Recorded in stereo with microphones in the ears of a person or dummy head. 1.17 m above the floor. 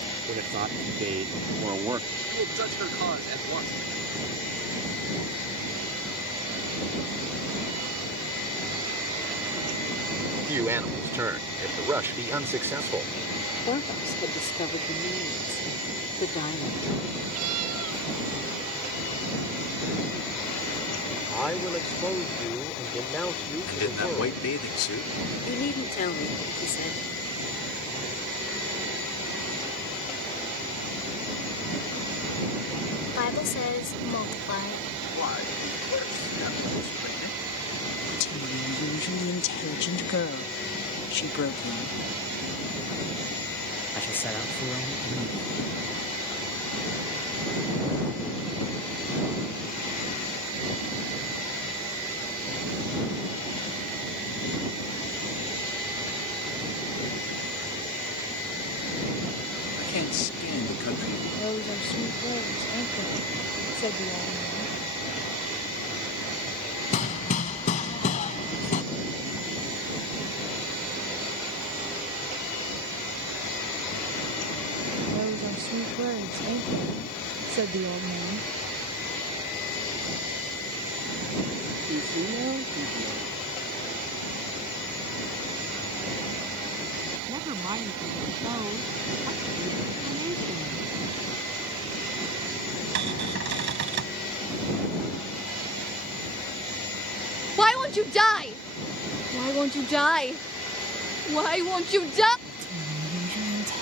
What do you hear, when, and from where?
0.3 s a man speaking: 45° right (ahead or behind); by 2.2 s 15° right (ahead or behind)
2.3 s a man speaking: 85° right
10.5 s a man speaking: 10° right (ahead or behind)
13.7 s a woman speaking: 35° left (ahead or behind)
17.3 s a cat meowing: 85° right
21.3 s a man speaking: centre (ahead or behind)
23.7 s a man speaking: 80° left
25.4 s a woman speaking: 45° left (ahead or behind)
33.1 s a woman speaking: 65° left (ahead or behind)
35.0 s a man speaking: 75° left (ahead or behind)
38.0 s a woman speaking: 65° left (ahead or behind)
43.9 s a man speaking: 10° left (ahead or behind)
59.8 s a man speaking: 80° left
61.4 s a woman speaking: 30° left (ahead or behind)
66.9 s hammering: 40° left (ahead or behind)
75.1 s a woman speaking: 75° right (ahead or behind)
81.9 s a man speaking: 40° right (ahead or behind)
87.3 s a woman speaking: 25° right (ahead or behind)
93.0 s a cupboard door: 60° right (ahead or behind)
97.6 s a shout: centre (ahead or behind)
102.5 s a woman speaking: 40° right (ahead or behind)